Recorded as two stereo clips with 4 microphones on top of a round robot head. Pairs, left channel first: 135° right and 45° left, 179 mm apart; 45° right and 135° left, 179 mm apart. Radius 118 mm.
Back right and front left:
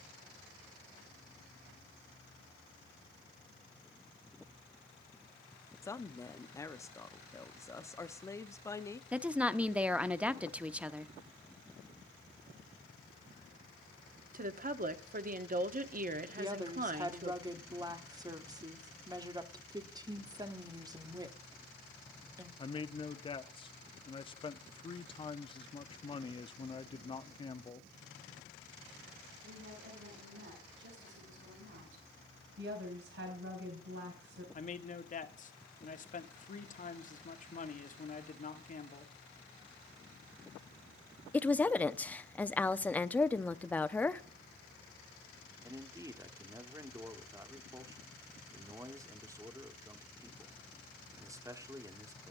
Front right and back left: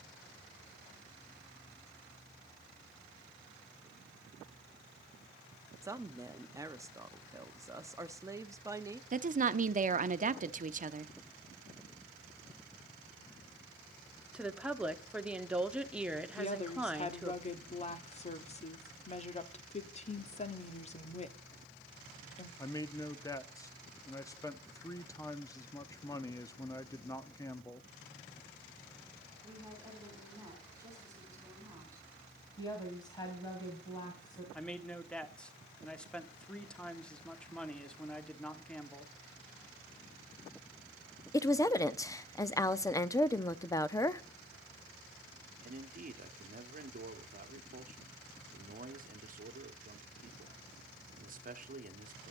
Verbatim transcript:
Some men, Aristotle tells us, are slaves by nature. That does not mean they are unadapted to each other. To the public, for the indulgent ear, it has the inclined others had to rugged black surfaces, measured up to fifteen centimeters in width. I made no debts, and I spent three times as much money as when I did not gamble. The others had rugged black surfaces. I made no debts, and I spent three times as much money as when I did not gamble. It was evident, as Allison entered and looked about her. And indeed, I could never endure without repulsion the noise and disorder of drunk people, and especially in this place.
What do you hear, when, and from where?
5.8 s a woman speaking: straight behind, 0.8 m
9.1 s a woman speaking: 125° left, 0.9 m
14.3 s a woman speaking: 50° left, 1.2 m
16.4 s a woman speaking: 15° right, 1.3 m
22.6 s a man speaking: 105° right, 0.8 m
29.4 s a woman speaking: 60° left, 5.5 m
32.6 s a woman speaking: 20° left, 3.5 m
34.5 s a man speaking: 130° right, 1.6 m
41.3 s a woman speaking: 70° right, 0.7 m
45.6 s a man speaking: 115° left, 1.3 m